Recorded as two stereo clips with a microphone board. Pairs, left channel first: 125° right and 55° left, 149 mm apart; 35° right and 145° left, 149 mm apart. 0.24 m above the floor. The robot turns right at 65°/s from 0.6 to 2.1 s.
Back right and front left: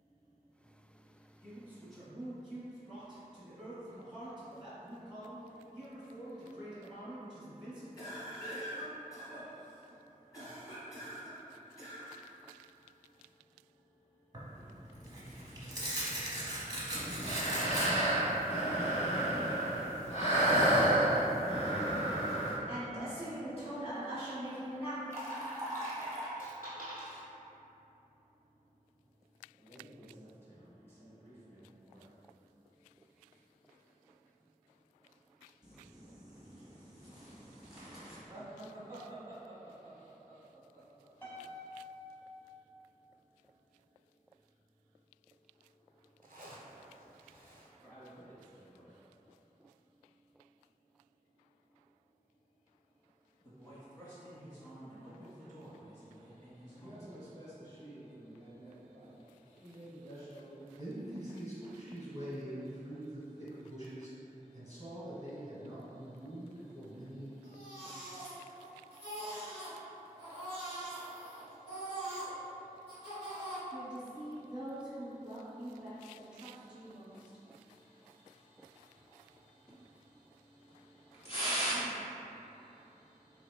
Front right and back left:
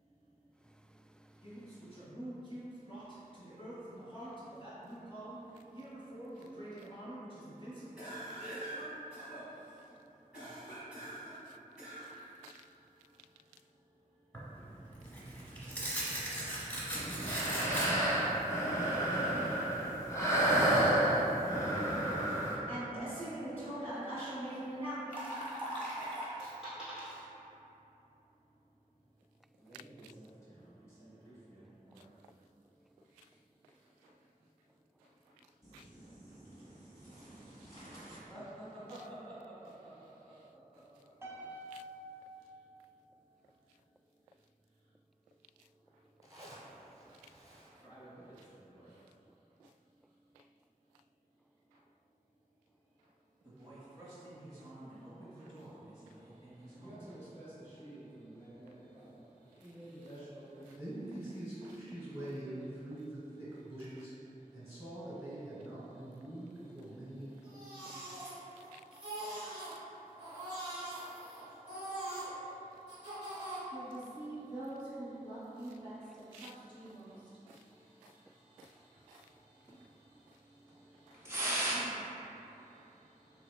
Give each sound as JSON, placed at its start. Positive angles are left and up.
{"t": 1.4, "sound": "a man speaking", "azimuth_deg": -70, "distance_m": 1.1}
{"t": 8.0, "sound": "a cough", "azimuth_deg": -140, "distance_m": 1.4}
{"t": 14.3, "sound": "tearing paper", "azimuth_deg": 30, "distance_m": 0.8}
{"t": 16.9, "sound": "breathing", "azimuth_deg": -100, "distance_m": 0.7}
{"t": 22.7, "sound": "a woman speaking", "azimuth_deg": -105, "distance_m": 1.5}
{"t": 25.1, "sound": "dripping", "azimuth_deg": 80, "distance_m": 1.2}
{"t": 26.4, "sound": "a dropped coin", "azimuth_deg": -125, "distance_m": 1.9}
{"t": 29.6, "sound": "a man speaking", "azimuth_deg": -75, "distance_m": 1.0}
{"t": 35.6, "sound": "crumpling", "azimuth_deg": -25, "distance_m": 1.4}
{"t": 38.3, "sound": "laughter", "azimuth_deg": 35, "distance_m": 1.0}
{"t": 41.2, "sound": "a piano", "azimuth_deg": -175, "distance_m": 0.6}
{"t": 46.2, "sound": "a zipper", "azimuth_deg": 80, "distance_m": 0.6}
{"t": 47.8, "sound": "a man speaking", "azimuth_deg": -60, "distance_m": 1.0}
{"t": 53.4, "sound": "a man speaking", "azimuth_deg": -165, "distance_m": 1.9}
{"t": 56.8, "sound": "a man speaking", "azimuth_deg": -90, "distance_m": 1.1}
{"t": 60.8, "sound": "a man speaking", "azimuth_deg": 90, "distance_m": 1.1}
{"t": 67.4, "sound": "a baby crying", "azimuth_deg": -165, "distance_m": 1.9}
{"t": 73.7, "sound": "a woman speaking", "azimuth_deg": -25, "distance_m": 1.2}
{"t": 79.7, "sound": "a splash", "azimuth_deg": -150, "distance_m": 0.8}